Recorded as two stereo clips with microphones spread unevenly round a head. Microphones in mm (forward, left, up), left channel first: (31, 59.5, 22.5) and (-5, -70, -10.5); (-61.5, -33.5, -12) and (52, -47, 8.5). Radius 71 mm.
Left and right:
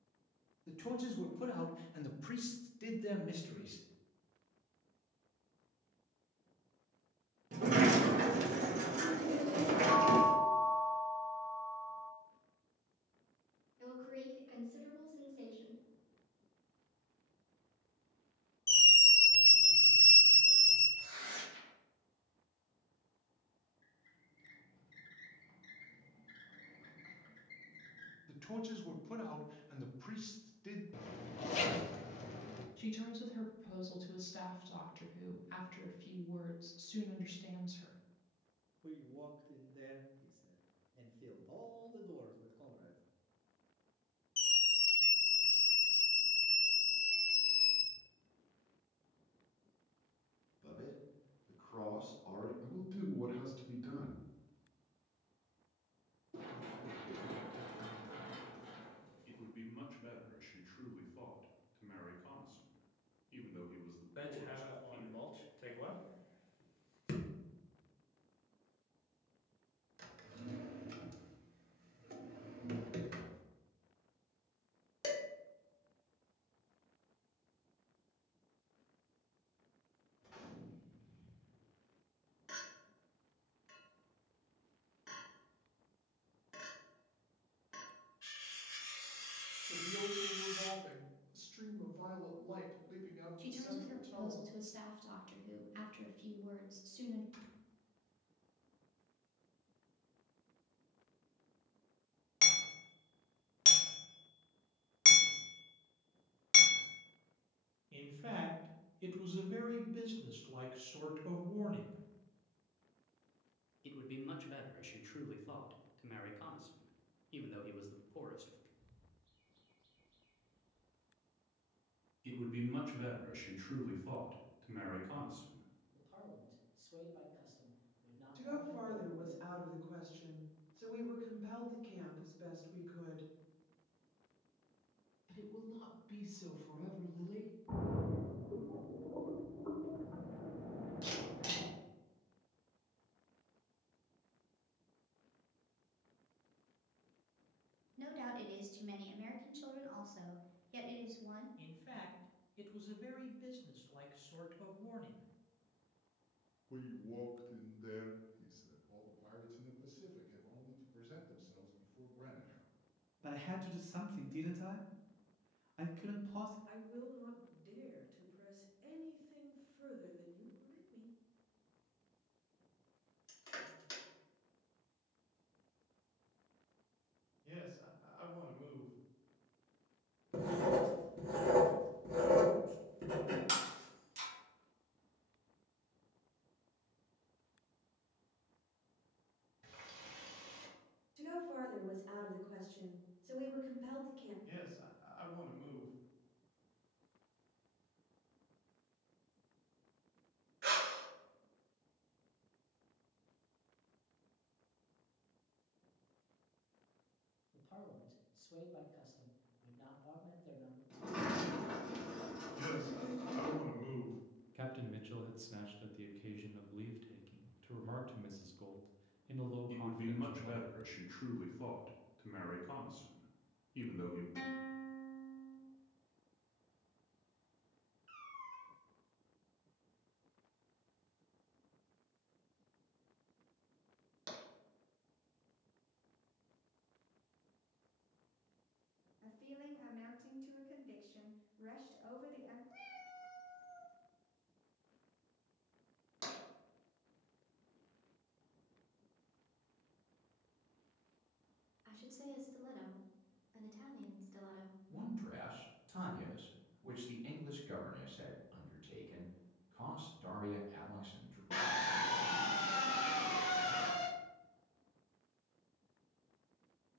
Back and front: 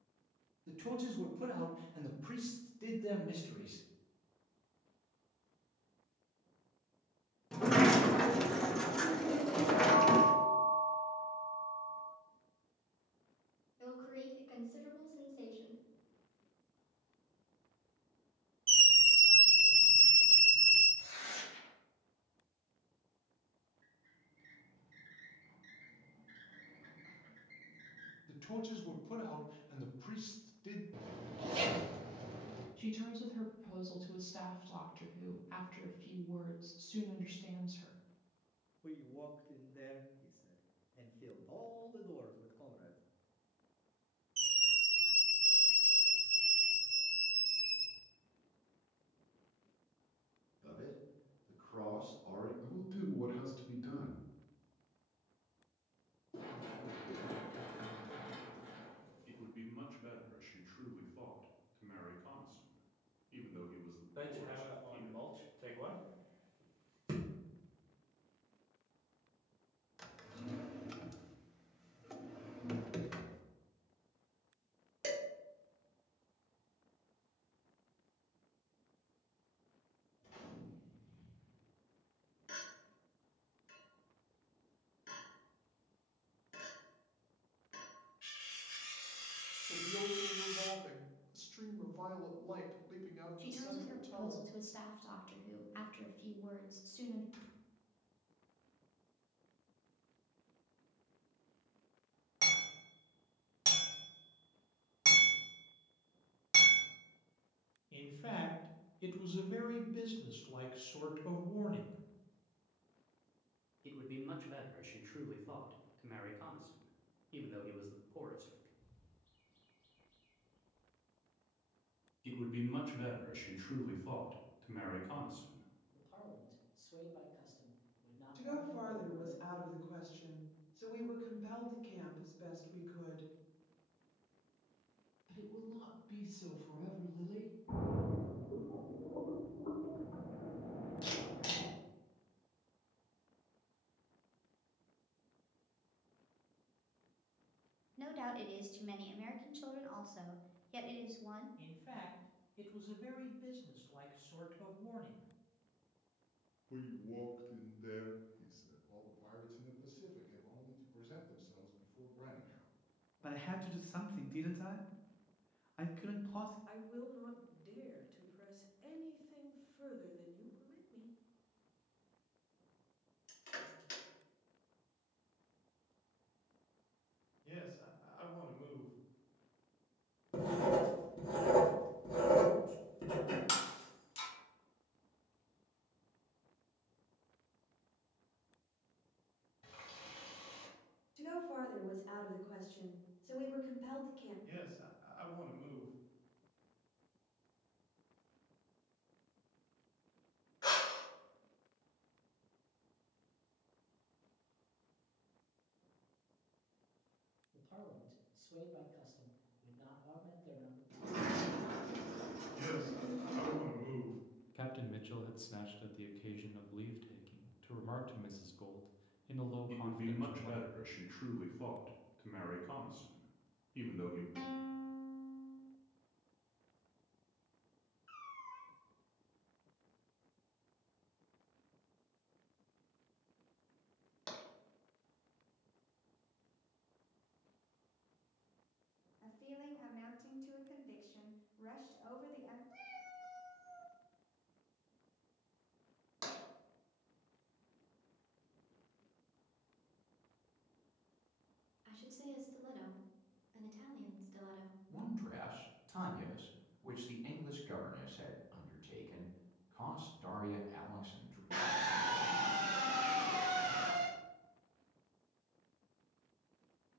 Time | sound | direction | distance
0.7 | a man speaking | 5° right | 0.9 m
7.5 | a sliding door | 90° right | 0.5 m
9.6 | a chime | 25° right | 0.5 m
13.8 | a woman speaking | 140° right | 1.8 m
18.7 | a scream | 5° right | 0.7 m
21.0 | tearing paper | 160° right | 1.2 m
23.8 | a squeak | 25° left | 0.8 m
28.3 | a man speaking | 170° left | 0.6 m
30.9 | a zipper | 40° left | 0.5 m
32.8 | a woman speaking | 95° left | 1.1 m
38.8 | a man speaking | 130° right | 0.7 m
44.4 | a scream | 40° left | 0.9 m
50.6 | a man speaking | 25° left | 1.4 m
52.6 | a man speaking | 150° right | 1.0 m
56.3 | running footsteps | 145° right | 1.7 m
59.2 | a man speaking | 15° left | 1.3 m
64.2 | hammering | 60° left | 0.8 m
70.0 | a drawer | 90° right | 0.6 m
75.0 | dishes clattering | 15° left | 1.1 m
80.2 | a gunshot | 175° left | 1.2 m
82.5 | a clink | 165° left | 1.3 m
88.2 | cutlery clinking | 140° left | 1.3 m
89.7 | a woman speaking | 95° right | 1.5 m
93.4 | a woman speaking | 120° right | 0.9 m
97.3 | snoring | 160° right | 1.7 m
102.4 | hammering | 55° left | 0.8 m
107.9 | a man speaking | 145° right | 0.9 m
113.8 | a man speaking | 65° left | 0.6 m
118.8 | a bird | 105° right | 1.1 m
122.2 | a man speaking | 150° right | 1.9 m
125.9 | a man speaking | 140° right | 1.3 m
128.3 | a woman speaking | 155° right | 1.5 m
135.3 | a woman speaking | 125° left | 1.5 m
137.7 | a splash | 145° left | 1.3 m
141.0 | a camera shutter | 150° right | 0.9 m
148.0 | a woman speaking | 90° right | 0.9 m
151.6 | a man speaking | 95° left | 1.1 m
156.7 | a man speaking | 135° left | 0.6 m
158.9 | a man speaking | 145° right | 2.0 m
163.2 | a man speaking | 115° right | 0.7 m
166.7 | a woman speaking | 95° right | 1.2 m
173.3 | crushing | 140° left | 1.1 m
177.4 | a man speaking | 150° right | 1.8 m
180.3 | writing | 135° right | 1.3 m
183.5 | breaking glass | 150° right | 1.0 m
189.6 | a running tap | 145° right | 1.9 m
191.2 | a woman speaking | 155° right | 1.5 m
194.4 | a man speaking | 20° left | 1.4 m
200.6 | breathing | 130° right | 0.5 m
207.5 | a man speaking | 15° left | 1.5 m
210.9 | a sliding door | 20° right | 0.8 m
212.6 | a man speaking | 25° left | 1.0 m
214.6 | a man speaking | 145° right | 0.6 m
219.7 | a man speaking | 125° left | 0.6 m
224.3 | a guitar | 60° left | 0.8 m
228.1 | a cat meowing | 120° right | 0.7 m
234.3 | tapping | 105° right | 0.8 m
239.2 | a woman speaking | 125° right | 0.8 m
242.7 | a cat meowing | 45° left | 0.7 m
246.2 | tapping | 70° right | 1.8 m
251.8 | a woman speaking | 35° right | 1.1 m
254.9 | a man speaking | 75° right | 1.9 m
261.5 | a scream | 30° left | 0.5 m